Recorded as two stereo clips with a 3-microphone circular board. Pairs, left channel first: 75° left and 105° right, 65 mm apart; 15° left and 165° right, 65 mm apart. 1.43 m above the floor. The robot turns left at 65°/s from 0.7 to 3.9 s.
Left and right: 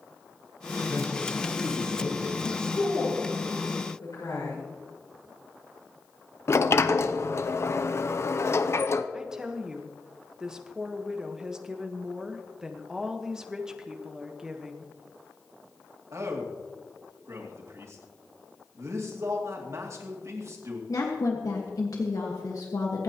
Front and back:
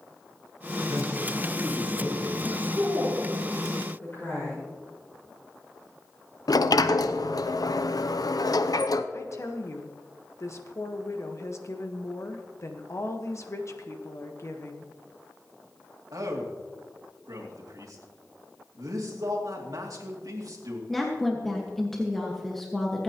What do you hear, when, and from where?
0.9 s a man speaking: 150° left, 4.5 m; by 2.3 s 60° left, 4.5 m
2.4 s a woman speaking: 165° left, 6 m; by 4.7 s 70° left, 6 m
6.5 s a sliding door: 25° left, 0.6 m
9.1 s a woman speaking: 25° right, 1.3 m
16.1 s a man speaking: 145° right, 2.5 m
20.9 s a woman speaking: 100° left, 1.6 m